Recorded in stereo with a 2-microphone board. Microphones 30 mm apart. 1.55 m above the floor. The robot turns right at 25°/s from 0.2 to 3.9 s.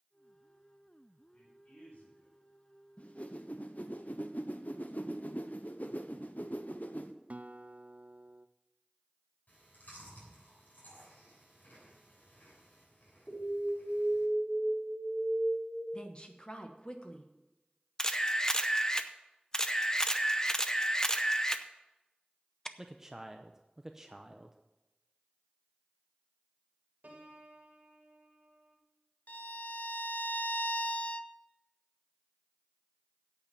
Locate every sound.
1.3 s a man speaking: 55° left (ahead or behind), 5 m; by 2.4 s 80° left, 5 m
3.0 s a whoosh: 50° left (ahead or behind), 0.9 m; by 7.1 s 70° left (ahead or behind), 0.9 m
7.3 s a guitar: 55° right (ahead or behind), 0.5 m
9.5 s chewing: 75° left (ahead or behind), 6.5 m
13.3 s an alarm: 35° left (ahead or behind), 6 m
15.9 s a woman speaking: 35° left (ahead or behind), 1.5 m
18.0 s a camera shutter: 20° left (ahead or behind), 0.7 m
22.8 s a man speaking: 15° right (ahead or behind), 0.7 m
27.0 s a piano: 80° right, 2 m
29.3 s a violin: 55° left (ahead or behind), 0.6 m